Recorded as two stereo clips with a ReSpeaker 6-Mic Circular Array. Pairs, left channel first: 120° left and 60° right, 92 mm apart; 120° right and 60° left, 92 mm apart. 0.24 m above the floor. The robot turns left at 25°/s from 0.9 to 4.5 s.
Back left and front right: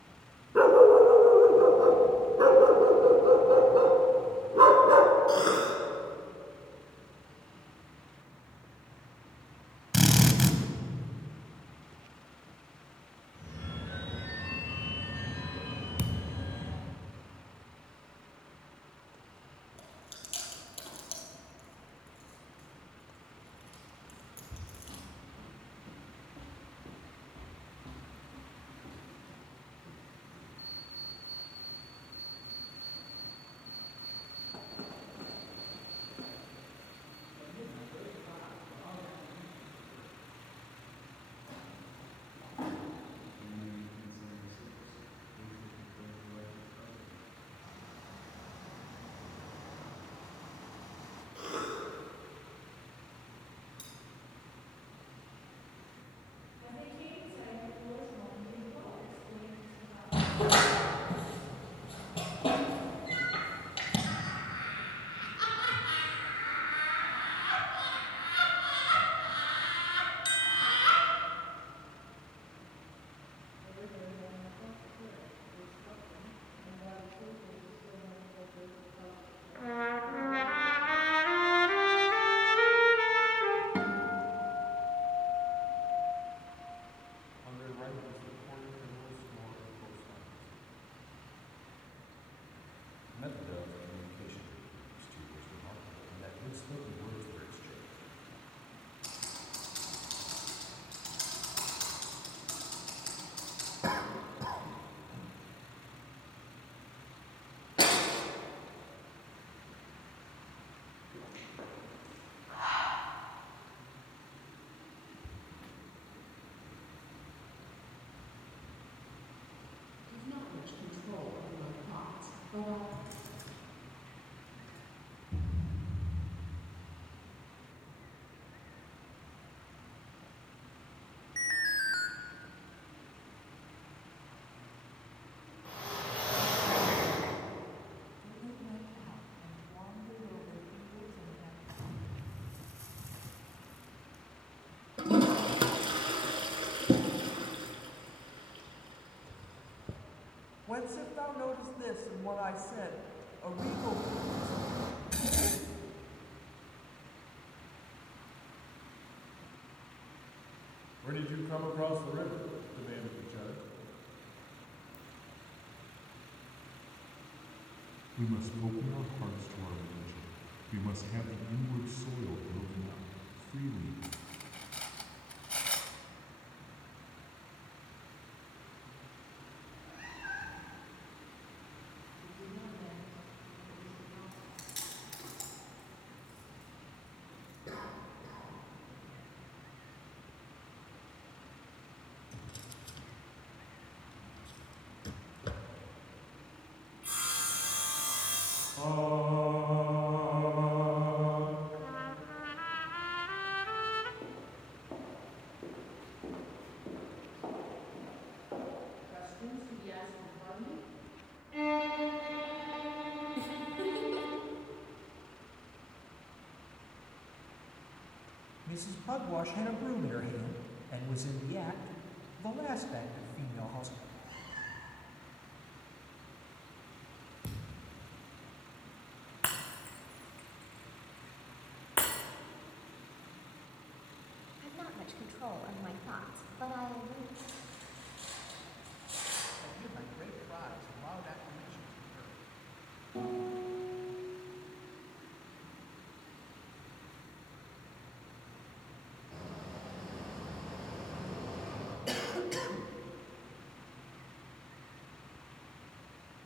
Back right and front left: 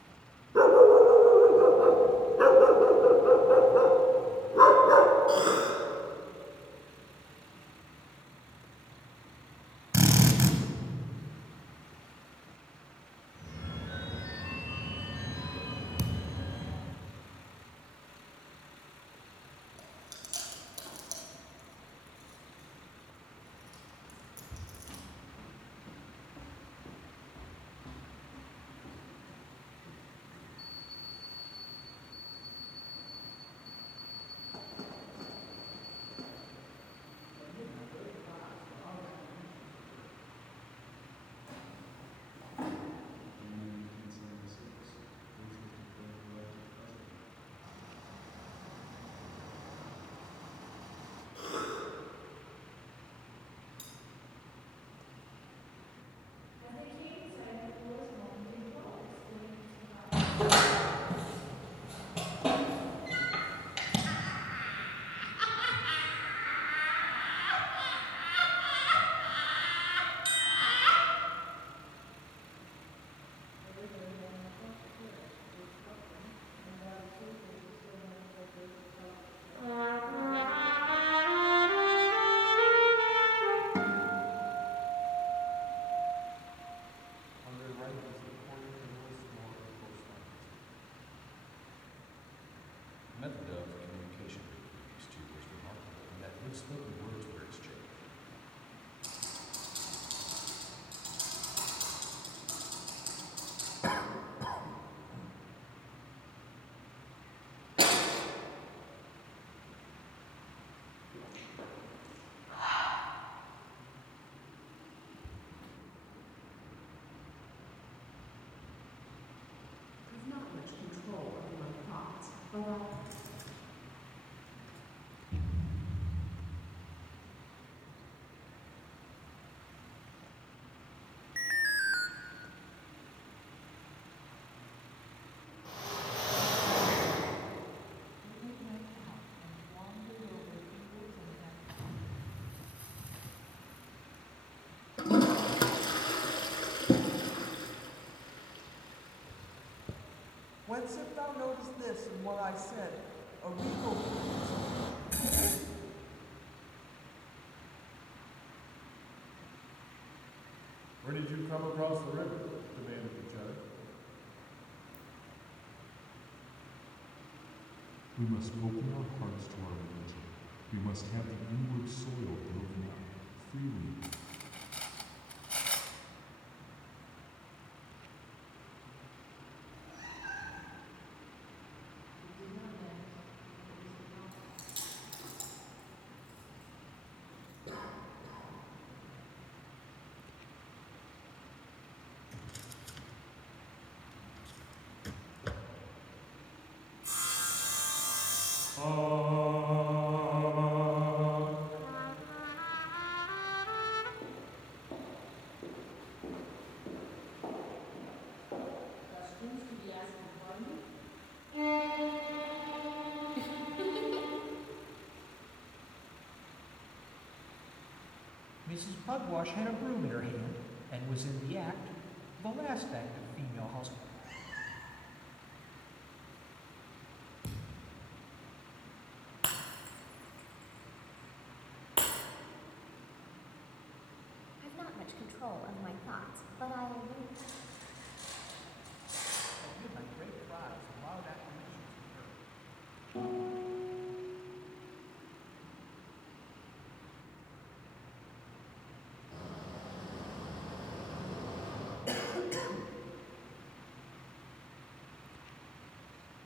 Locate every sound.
0.6 s a dog barking: 10° left, 1.2 m; by 5.1 s 80° right, 1.2 m
5.3 s a cough: 85° left, 2.5 m
9.9 s a drill: 30° left, 1.0 m
13.3 s a phone ringing: 175° right, 1.7 m
16.0 s a thud: 5° left, 0.6 m
19.8 s chewing: 105° left, 2.5 m
24.4 s footsteps: 15° right, 2.5 m; by 30.5 s 110° right, 4 m
30.6 s an alarm clock: 5° left, 1.3 m
37.4 s a man speaking: 105° right, 4 m
41.5 s a drawer: 175° left, 4.5 m
43.3 s a man speaking: 50° left, 2.5 m
47.6 s a squeak: 85° left, 1.4 m
51.4 s a cough: 140° right, 5.5 m
53.8 s cutlery clinking: 80° left, 3.5 m
56.6 s a woman speaking: 85° right, 5 m
60.1 s a dog barking: 145° left, 2.5 m
64.1 s laughter: 160° left, 4 m
70.2 s a chime: 85° left, 1.4 m
73.6 s a woman speaking: 105° right, 4 m
79.5 s a trumpet: 40° left, 1.2 m
83.8 s a guitar: 5° left, 1.6 m
87.4 s a man speaking: 75° left, 1.5 m
93.1 s a man speaking: 155° left, 1.6 m
99.0 s typing on a keyboard: 40° left, 3.5 m
103.8 s a cough: 75° right, 1.1 m
107.8 s breaking glass: 85° left, 1.6 m
111.1 s a pop: 125° right, 5.5 m
115.1 s footsteps: 155° right, 1.2 m; by 119.7 s 145° right, 3.5 m
120.1 s a woman speaking: 60° right, 2.5 m
122.9 s a drawer: straight ahead, 2.0 m
125.3 s a thud: 35° left, 3 m
131.4 s an alarm: 115° left, 0.8 m
135.7 s a whoosh: 165° right, 3.5 m
138.2 s a woman speaking: 170° left, 1.5 m
141.6 s an explosion: 10° right, 1.1 m
145.0 s a toilet flushing: 85° right, 0.8 m
150.7 s a woman speaking: 75° left, 1.0 m
153.6 s a squeak: 115° right, 1.5 m
155.0 s a zipper: 165° right, 0.7 m
161.0 s a man speaking: 85° left, 1.2 m
164.9 s a ringtone: 155° right, 2.0 m
168.2 s a man speaking: 110° right, 1.3 m
174.0 s cutlery clinking: straight behind, 0.8 m
179.7 s a cat meowing: 15° left, 1.7 m
182.2 s a woman speaking: 150° right, 3 m
184.3 s chewing: 35° left, 4 m
187.7 s a cough: 65° left, 4.5 m
192.3 s a drawer: 150° left, 0.8 m
197.0 s sawing: 10° left, 3 m
198.8 s singing: 150° left, 1.9 m
201.7 s a trumpet: 170° right, 0.5 m
204.2 s footsteps: 145° right, 3 m; by 208.7 s 115° right, 7 m
209.1 s a woman speaking: 135° right, 5 m
211.5 s a violin: 25° left, 3.5 m
213.4 s a giggle: 60° right, 0.9 m
218.7 s a man speaking: 120° left, 1.1 m
224.0 s a cat meowing: 30° right, 1.4 m
227.4 s a thud: 110° right, 2 m
229.4 s breaking glass: 50° left, 1.3 m
234.6 s a woman speaking: 105° right, 0.9 m
237.3 s cutlery clinking: 75° right, 4.5 m
239.6 s a man speaking: 15° left, 1.4 m
243.2 s a guitar: 95° right, 5 m
249.3 s a squeak: 155° right, 3.5 m
252.1 s a cough: 145° right, 1.0 m